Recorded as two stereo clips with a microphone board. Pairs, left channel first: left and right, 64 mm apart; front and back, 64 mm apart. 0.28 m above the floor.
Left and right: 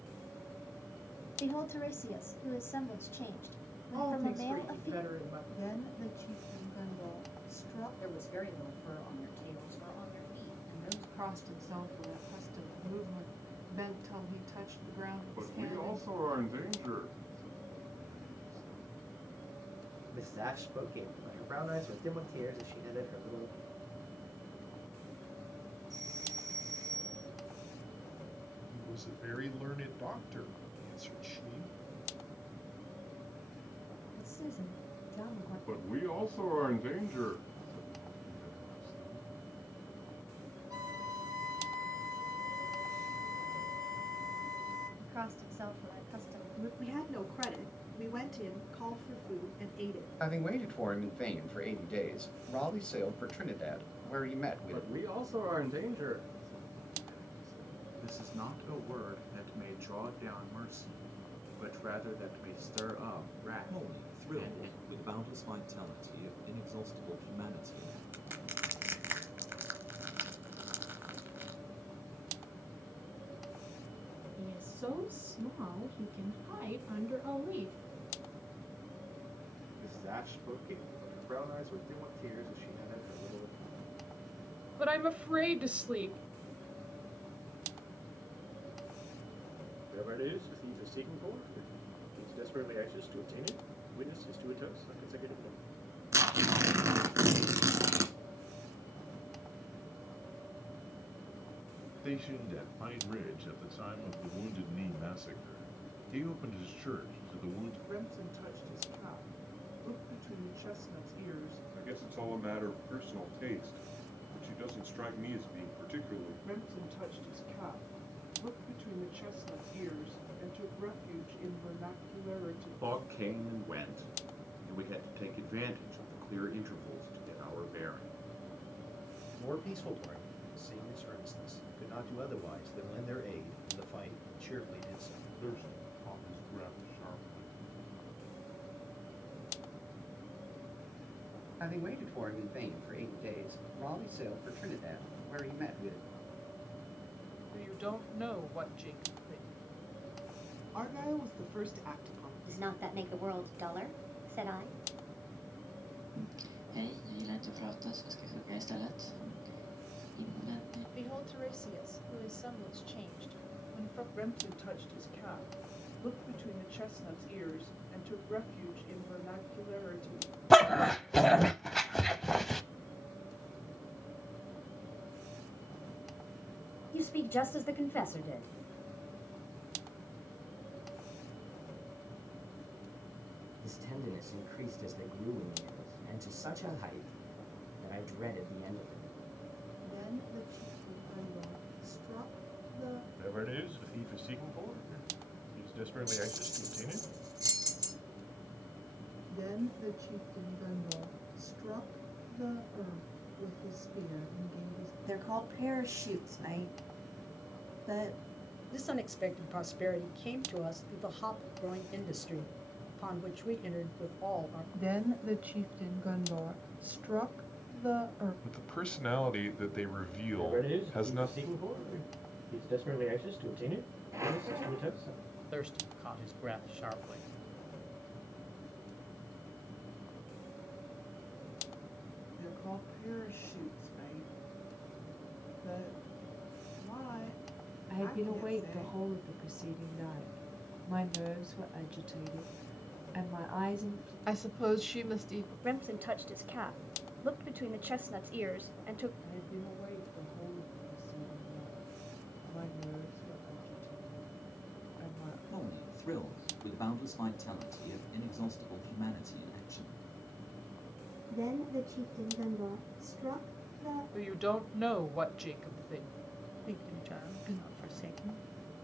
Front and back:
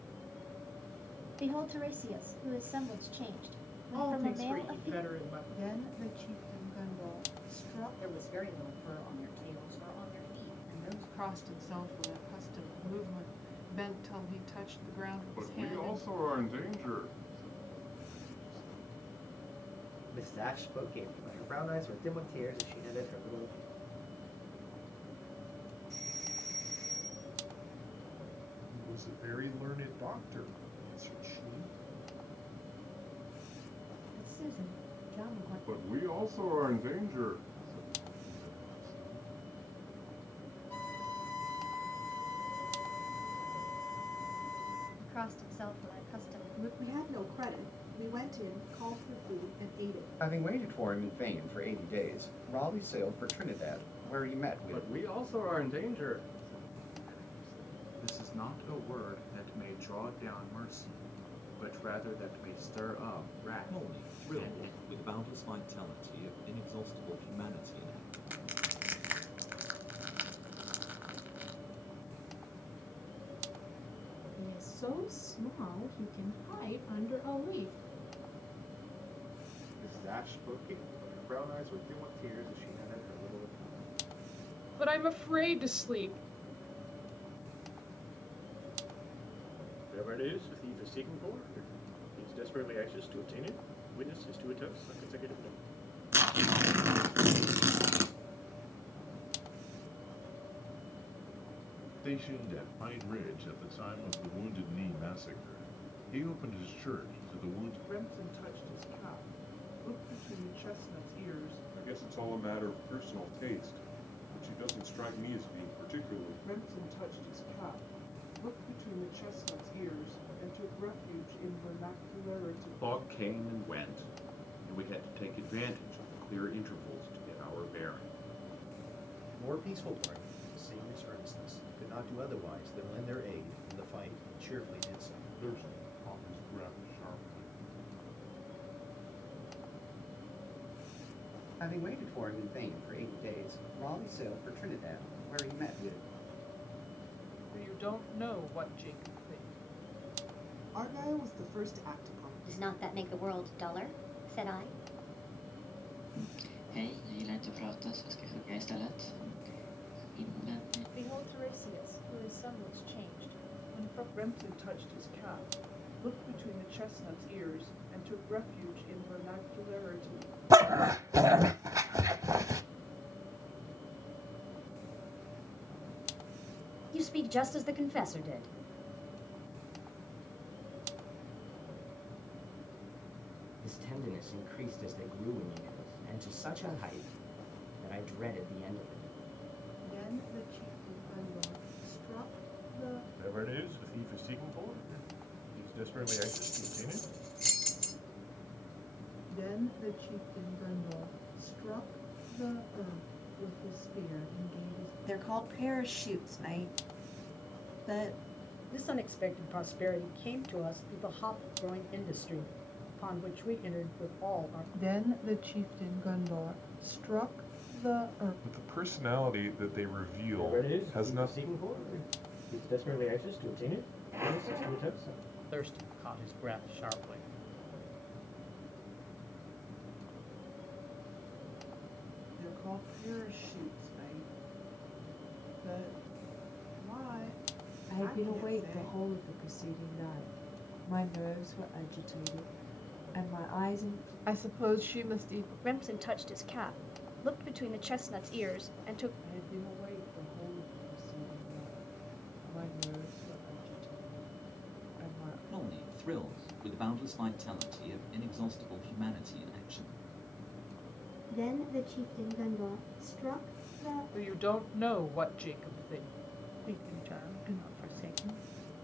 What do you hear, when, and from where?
1.4 s a woman speaking: 130° left, 1.5 m
3.9 s a woman speaking: 85° right, 3.5 m
5.5 s a woman speaking: 70° left, 1.6 m
8.0 s a woman speaking: 50° left, 1.7 m
11.0 s a woman speaking: 85° right, 2.5 m
15.4 s a man speaking: 85° right, 3 m
20.1 s a man speaking: 45° right, 3 m
25.9 s a doorbell: 80° right, 3.5 m
28.7 s a man speaking: 175° right, 2 m
34.1 s a woman speaking: 120° left, 1.8 m
35.7 s a man speaking: 160° left, 2 m
40.7 s a violin: 60° right, 4 m
45.0 s a woman speaking: 65° right, 1.9 m
46.8 s a woman speaking: 175° right, 3 m
50.2 s a man speaking: 25° left, 1.5 m
54.7 s a man speaking: 70° right, 3.5 m
58.0 s a man speaking: 45° right, 3 m
63.7 s a man speaking: 50° right, 2 m
68.1 s crushing: 125° right, 0.9 m
74.4 s a woman speaking: 30° right, 2.5 m
79.8 s a man speaking: 120° right, 2.0 m
84.8 s a woman speaking: 120° right, 1.0 m
89.9 s a man speaking: 70° right, 3.5 m
96.1 s tearing paper: 130° right, 1.1 m
102.0 s a man speaking: 40° right, 1.4 m
107.9 s a woman speaking: 55° right, 3 m
111.7 s a man speaking: 30° right, 3.5 m
116.5 s a woman speaking: 20° right, 2.5 m
122.8 s a man speaking: 45° right, 2.5 m
129.4 s a man speaking: 140° left, 1.4 m
135.4 s a man speaking: 45° left, 1.6 m
141.6 s a man speaking: 35° right, 2 m
147.5 s a woman speaking: 30° right, 0.9 m
150.7 s a woman speaking: 155° right, 2 m
152.5 s a woman speaking: 60° right, 1.6 m
156.2 s singing: 75° right, 4.5 m
160.9 s a woman speaking: 25° left, 1.2 m
164.2 s a woman speaking: 140° left, 1.4 m
170.5 s a dog barking: 175° left, 0.6 m
176.9 s a woman speaking: 95° left, 1.3 m
183.6 s a man speaking: 105° right, 3 m
189.8 s a woman speaking: 65° right, 3 m
193.2 s a man speaking: 150° right, 1.7 m
196.1 s keys jangling: 80° right, 3.5 m
199.3 s a woman speaking: 55° right, 3 m
205.1 s a woman speaking: 85° right, 1.9 m
208.7 s a woman speaking: 10° left, 1.1 m
214.7 s a woman speaking: 135° right, 1.0 m
218.4 s a man speaking: 160° left, 1.1 m
220.3 s a man speaking: 30° right, 1.7 m
224.1 s a squeak: 130° right, 1.2 m
225.5 s a man speaking: 140° right, 0.9 m
232.4 s a woman speaking: 135° left, 2 m
237.9 s a woman speaking: 20° right, 1.5 m
244.3 s a woman speaking: 170° right, 1.1 m
245.6 s a woman speaking: 110° right, 1.0 m
249.2 s a woman speaking: 105° left, 1.1 m
255.5 s a man speaking: 110° left, 2.5 m
261.3 s a woman speaking: 90° right, 2.5 m
264.1 s a woman speaking: 10° right, 1.0 m
266.7 s a man speaking: 160° right, 1.2 m